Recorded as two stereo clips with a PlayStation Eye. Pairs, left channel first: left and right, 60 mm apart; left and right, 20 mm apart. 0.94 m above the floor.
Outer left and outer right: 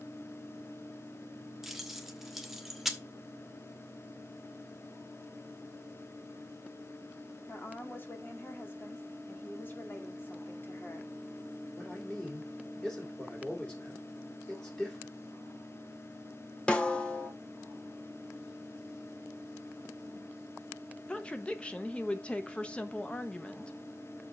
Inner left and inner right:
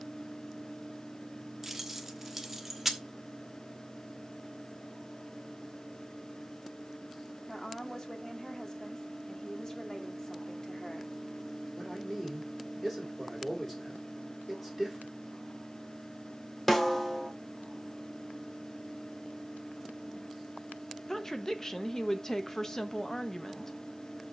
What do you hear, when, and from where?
1.6 s keys jangling: 5° right (ahead or behind), 1.1 m
7.5 s a woman speaking: 35° left (ahead or behind), 2 m
11.8 s a man speaking: 15° left (ahead or behind), 3.5 m
16.7 s a snare drum: 20° left (ahead or behind), 1.4 m
21.1 s a woman speaking: 20° left (ahead or behind), 0.8 m